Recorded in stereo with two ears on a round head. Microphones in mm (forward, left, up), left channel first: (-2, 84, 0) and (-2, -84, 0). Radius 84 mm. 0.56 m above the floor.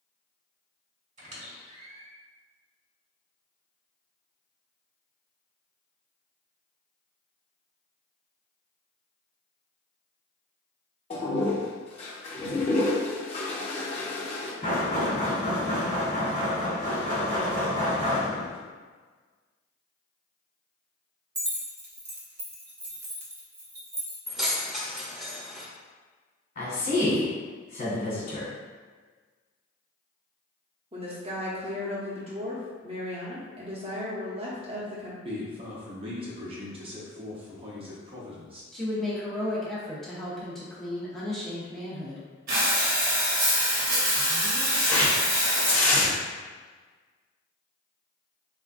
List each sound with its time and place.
1.2 s a squeak: 40° right (ahead or behind), 1.2 m
11.1 s a toilet flushing: 35° left (ahead or behind), 0.7 m
14.6 s knocking: 35° left (ahead or behind), 1.7 m
21.4 s keys jangling: 15° right (ahead or behind), 0.6 m
24.3 s keys jangling: 5° right (ahead or behind), 0.7 m
26.6 s a woman speaking: 50° left (ahead or behind), 1.7 m
30.9 s a woman speaking: 30° right (ahead or behind), 0.8 m
35.2 s a man speaking: 30° right (ahead or behind), 0.7 m
38.7 s a woman speaking: centre (ahead or behind), 0.9 m
42.5 s breathing: 55° right (ahead or behind), 0.9 m
44.7 s tearing paper: 10° left (ahead or behind), 0.9 m